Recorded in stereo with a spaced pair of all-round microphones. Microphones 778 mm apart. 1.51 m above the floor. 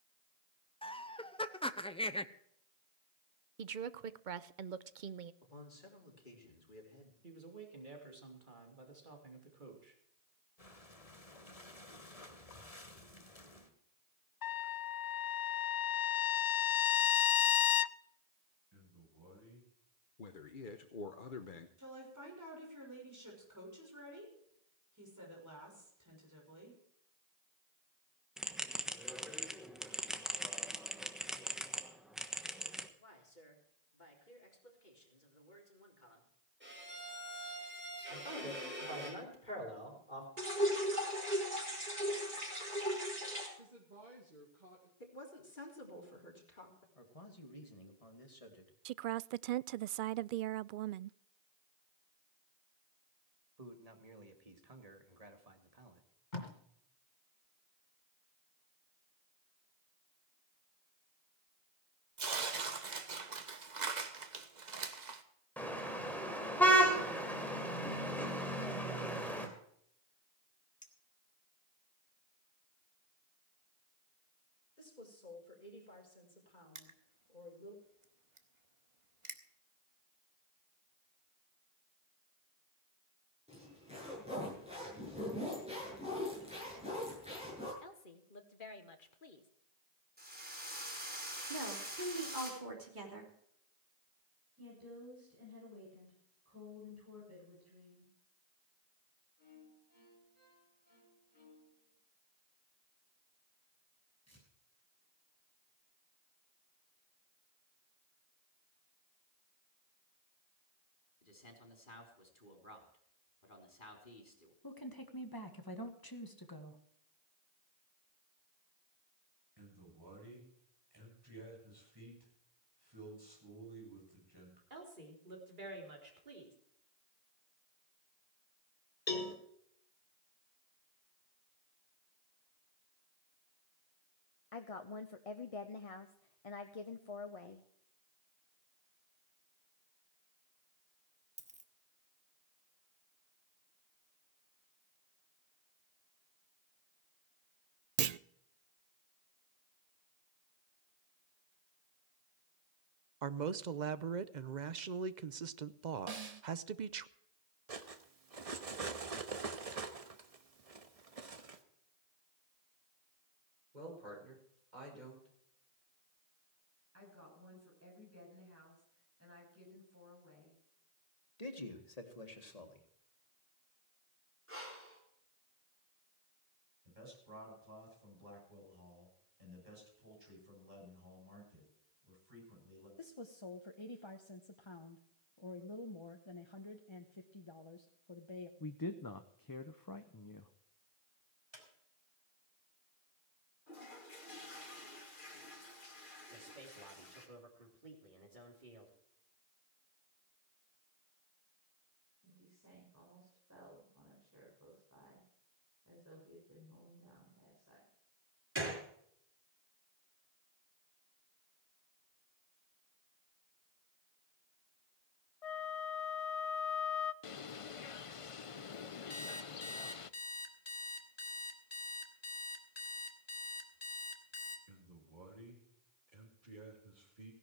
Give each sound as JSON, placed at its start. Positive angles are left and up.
{"t": 0.8, "sound": "laughter", "side_deg": 5, "distance_m": 0.8}
{"t": 3.6, "sound": "a woman speaking", "side_deg": -70, "distance_m": 0.9}
{"t": 5.4, "sound": "a man speaking", "side_deg": 75, "distance_m": 4.0}
{"t": 7.2, "sound": "a man speaking", "side_deg": -75, "distance_m": 3.0}
{"t": 10.6, "sound": "breathing", "side_deg": 45, "distance_m": 1.8}
{"t": 14.4, "sound": "a trumpet", "side_deg": 65, "distance_m": 0.6}
{"t": 18.7, "sound": "a man speaking", "side_deg": -30, "distance_m": 9.5}
{"t": 20.2, "sound": "a man speaking", "side_deg": 75, "distance_m": 1.1}
{"t": 21.8, "sound": "a woman speaking", "side_deg": -20, "distance_m": 6.5}
{"t": 28.4, "sound": "a bell", "side_deg": 0, "distance_m": 1.2}
{"t": 33.0, "sound": "a man speaking", "side_deg": 65, "distance_m": 4.0}
{"t": 36.6, "sound": "a violin", "side_deg": -15, "distance_m": 6.5}
{"t": 38.1, "sound": "a man speaking", "side_deg": 75, "distance_m": 5.0}
{"t": 40.4, "sound": "dripping", "side_deg": -75, "distance_m": 4.5}
{"t": 43.6, "sound": "a woman speaking", "side_deg": -65, "distance_m": 2.5}
{"t": 45.0, "sound": "a woman speaking", "side_deg": 75, "distance_m": 4.0}
{"t": 47.0, "sound": "a man speaking", "side_deg": 45, "distance_m": 2.5}
{"t": 48.9, "sound": "a woman speaking", "side_deg": -80, "distance_m": 0.6}
{"t": 53.6, "sound": "a man speaking", "side_deg": -45, "distance_m": 2.0}
{"t": 56.3, "sound": "tape being pulled", "side_deg": 65, "distance_m": 3.0}
{"t": 62.2, "sound": "tearing paper", "side_deg": -60, "distance_m": 1.3}
{"t": 65.6, "sound": "a car horn", "side_deg": 0, "distance_m": 3.0}
{"t": 70.8, "sound": "a clink", "side_deg": 10, "distance_m": 1.8}
{"t": 74.8, "sound": "a woman speaking", "side_deg": 65, "distance_m": 5.0}
{"t": 76.8, "sound": "crushing", "side_deg": -40, "distance_m": 1.3}
{"t": 83.5, "sound": "a zipper", "side_deg": -5, "distance_m": 9.5}
{"t": 87.8, "sound": "a woman speaking", "side_deg": 80, "distance_m": 1.7}
{"t": 90.2, "sound": "a drill", "side_deg": -10, "distance_m": 5.5}
{"t": 91.5, "sound": "a woman speaking", "side_deg": -70, "distance_m": 3.0}
{"t": 94.6, "sound": "a woman speaking", "side_deg": -20, "distance_m": 7.5}
{"t": 99.4, "sound": "a violin", "side_deg": 50, "distance_m": 5.5}
{"t": 104.3, "sound": "tearing paper", "side_deg": -20, "distance_m": 7.0}
{"t": 111.2, "sound": "a man speaking", "side_deg": 85, "distance_m": 4.0}
{"t": 114.6, "sound": "a woman speaking", "side_deg": 25, "distance_m": 1.8}
{"t": 119.6, "sound": "a man speaking", "side_deg": -30, "distance_m": 8.0}
{"t": 124.7, "sound": "a woman speaking", "side_deg": -75, "distance_m": 4.0}
{"t": 129.1, "sound": "a cowbell", "side_deg": 65, "distance_m": 2.5}
{"t": 134.5, "sound": "a woman speaking", "side_deg": 45, "distance_m": 0.9}
{"t": 141.4, "sound": "a dropped coin", "side_deg": -10, "distance_m": 0.9}
{"t": 148.0, "sound": "a clunk", "side_deg": -55, "distance_m": 0.5}
{"t": 153.2, "sound": "a man speaking", "side_deg": -60, "distance_m": 0.9}
{"t": 156.1, "sound": "a snare drum", "side_deg": -50, "distance_m": 1.2}
{"t": 157.7, "sound": "cutlery clinking", "side_deg": -45, "distance_m": 1.1}
{"t": 163.7, "sound": "a woman speaking", "side_deg": -60, "distance_m": 6.5}
{"t": 166.9, "sound": "a woman speaking", "side_deg": -15, "distance_m": 8.5}
{"t": 171.4, "sound": "a man speaking", "side_deg": 50, "distance_m": 2.0}
{"t": 174.5, "sound": "breathing", "side_deg": -15, "distance_m": 3.5}
{"t": 176.8, "sound": "a man speaking", "side_deg": -70, "distance_m": 7.5}
{"t": 183.0, "sound": "a woman speaking", "side_deg": 35, "distance_m": 1.1}
{"t": 188.6, "sound": "a man speaking", "side_deg": 25, "distance_m": 0.7}
{"t": 191.5, "sound": "a squeak", "side_deg": -30, "distance_m": 4.0}
{"t": 193.7, "sound": "a toilet flushing", "side_deg": 85, "distance_m": 2.5}
{"t": 196.3, "sound": "a man speaking", "side_deg": -70, "distance_m": 3.0}
{"t": 202.2, "sound": "a woman speaking", "side_deg": -20, "distance_m": 6.5}
{"t": 208.6, "sound": "a gunshot", "side_deg": -30, "distance_m": 4.0}
{"t": 215.4, "sound": "a flute", "side_deg": 50, "distance_m": 0.6}
{"t": 217.2, "sound": "a bird", "side_deg": 45, "distance_m": 0.6}
{"t": 219.1, "sound": "an alarm clock", "side_deg": 50, "distance_m": 1.5}
{"t": 224.7, "sound": "a man speaking", "side_deg": -75, "distance_m": 3.5}